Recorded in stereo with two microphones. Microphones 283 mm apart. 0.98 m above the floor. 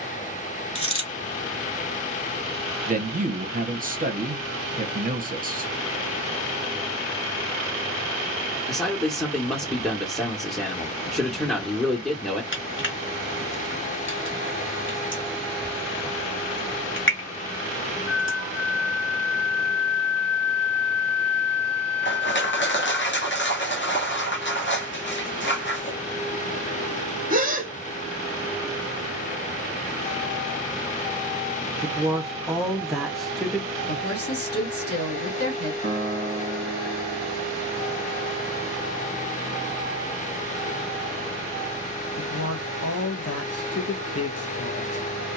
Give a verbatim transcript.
Then you haven't studied hypnosis. Decidedly, something must be done to silence this animal. Should it turn out he really did know it. The dwarf all that stood. The horses stood still with their heads. All that stupid pig's head.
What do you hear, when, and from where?
0.8 s a dropped coin: 20° left (ahead or behind), 1.3 m
2.9 s a man speaking: 30° right (ahead or behind), 0.8 m
8.7 s a man speaking: centre (ahead or behind), 0.9 m
12.5 s crushing: 40° left (ahead or behind), 1.4 m
18.1 s a flute: 40° left (ahead or behind), 1.4 m
22.0 s crushing: 40° left (ahead or behind), 0.8 m
27.3 s a gasp: 30° right (ahead or behind), 0.6 m
31.8 s a man speaking: centre (ahead or behind), 0.6 m
33.9 s a woman speaking: 55° left (ahead or behind), 1.6 m
35.8 s a piano: 35° right (ahead or behind), 0.8 m
42.2 s a man speaking: 60° left (ahead or behind), 0.6 m